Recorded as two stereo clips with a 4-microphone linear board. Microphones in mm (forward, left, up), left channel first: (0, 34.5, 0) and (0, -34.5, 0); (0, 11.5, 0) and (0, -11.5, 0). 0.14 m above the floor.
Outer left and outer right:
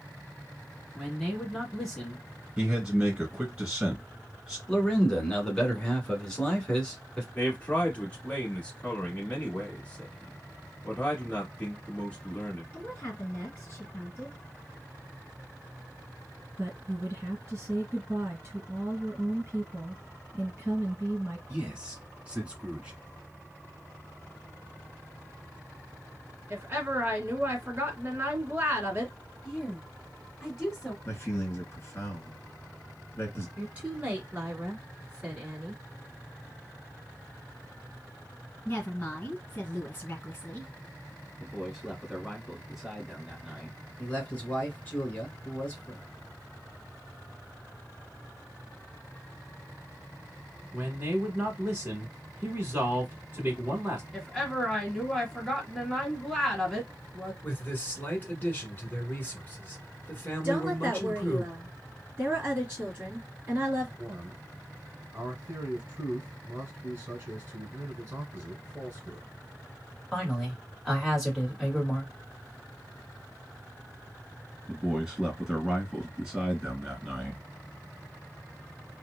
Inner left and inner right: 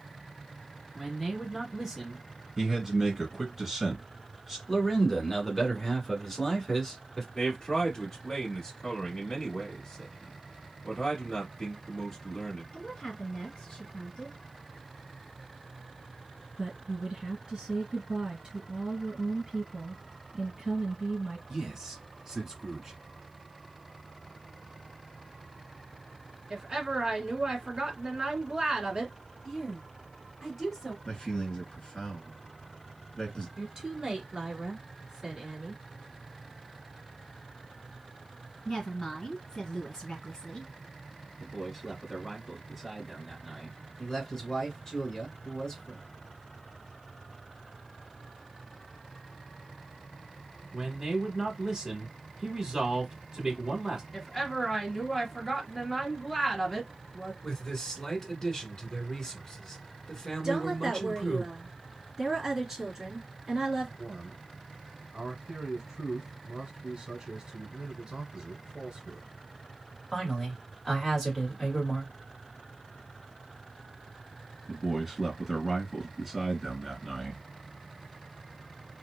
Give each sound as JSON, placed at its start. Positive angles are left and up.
{"t": 0.9, "sound": "a man speaking", "side_deg": 0, "distance_m": 1.1}
{"t": 2.6, "sound": "a man speaking", "side_deg": -10, "distance_m": 1.7}
{"t": 4.7, "sound": "a man speaking", "side_deg": 10, "distance_m": 1.2}
{"t": 7.3, "sound": "a man speaking", "side_deg": 15, "distance_m": 1.2}
{"t": 12.7, "sound": "a woman speaking", "side_deg": 35, "distance_m": 1.9}
{"t": 16.6, "sound": "a woman speaking", "side_deg": -35, "distance_m": 1.7}
{"t": 21.5, "sound": "a man speaking", "side_deg": -15, "distance_m": 1.2}
{"t": 26.5, "sound": "a woman speaking", "side_deg": -30, "distance_m": 1.5}
{"t": 29.4, "sound": "a woman speaking", "side_deg": 5, "distance_m": 1.0}
{"t": 31.1, "sound": "a man speaking", "side_deg": 35, "distance_m": 2.0}
{"t": 33.6, "sound": "a woman speaking", "side_deg": -20, "distance_m": 1.0}
{"t": 38.6, "sound": "a woman speaking", "side_deg": 25, "distance_m": 1.6}
{"t": 41.4, "sound": "a man speaking", "side_deg": -5, "distance_m": 1.7}
{"t": 44.0, "sound": "a man speaking", "side_deg": 25, "distance_m": 1.7}
{"t": 50.7, "sound": "a man speaking", "side_deg": -25, "distance_m": 1.1}
{"t": 54.1, "sound": "a woman speaking", "side_deg": 0, "distance_m": 1.5}
{"t": 57.4, "sound": "a man speaking", "side_deg": 25, "distance_m": 1.2}
{"t": 60.4, "sound": "a woman speaking", "side_deg": -20, "distance_m": 1.6}
{"t": 64.0, "sound": "a man speaking", "side_deg": -25, "distance_m": 1.5}
{"t": 70.1, "sound": "a woman speaking", "side_deg": 0, "distance_m": 1.6}
{"t": 74.7, "sound": "a man speaking", "side_deg": -5, "distance_m": 1.9}